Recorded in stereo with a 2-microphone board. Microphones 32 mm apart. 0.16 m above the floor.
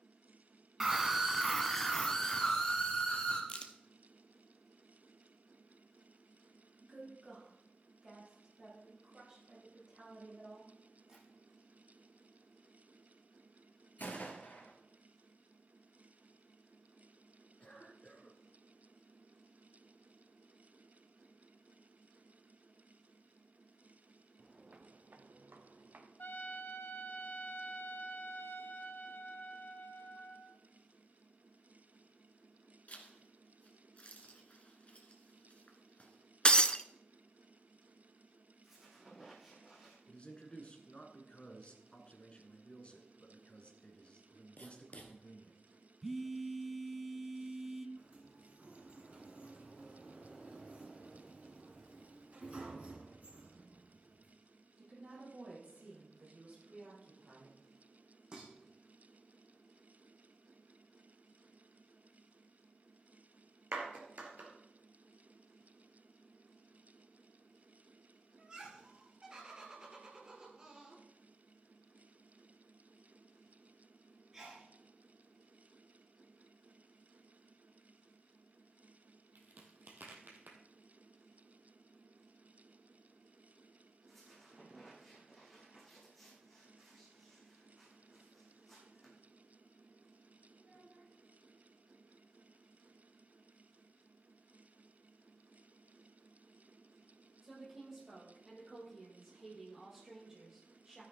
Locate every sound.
0.8 s a scream: 15° right (ahead or behind), 1.7 m; by 3.4 s 35° left (ahead or behind), 1.9 m
3.5 s a crack: 30° left (ahead or behind), 1.1 m
6.8 s a woman speaking: 20° right (ahead or behind), 6.5 m
11.1 s tapping: 25° right (ahead or behind), 6.5 m
14.0 s a gunshot: 65° left (ahead or behind), 1.9 m
17.6 s a cough: 45° left (ahead or behind), 1.8 m
24.4 s footsteps: 10° right (ahead or behind), 0.9 m; by 26.1 s 90° right, 2.5 m
26.2 s a trumpet: 70° left (ahead or behind), 0.8 m
32.9 s a zipper: 50° left (ahead or behind), 1.8 m
36.5 s breaking glass: 30° left (ahead or behind), 0.5 m
38.6 s a squeak: 10° right (ahead or behind), 5.5 m
40.1 s a man speaking: 40° left (ahead or behind), 1.5 m
44.6 s writing: 55° left (ahead or behind), 1.5 m
46.0 s a phone buzzing: 5° right (ahead or behind), 0.8 m
48.0 s a sliding door: 45° right (ahead or behind), 2 m
54.8 s a woman speaking: 50° right (ahead or behind), 5 m
58.3 s dishes clattering: 30° right (ahead or behind), 6 m
63.7 s a clap: 65° right (ahead or behind), 2.5 m
68.4 s laughter: 25° right (ahead or behind), 4 m
74.3 s a sneeze: 25° right (ahead or behind), 2.5 m
79.3 s a crack: 70° right (ahead or behind), 2 m
84.1 s a squeak: 5° left (ahead or behind), 4.5 m
90.5 s a child speaking: 40° right (ahead or behind), 6.5 m
97.4 s a woman speaking: 10° right (ahead or behind), 6 m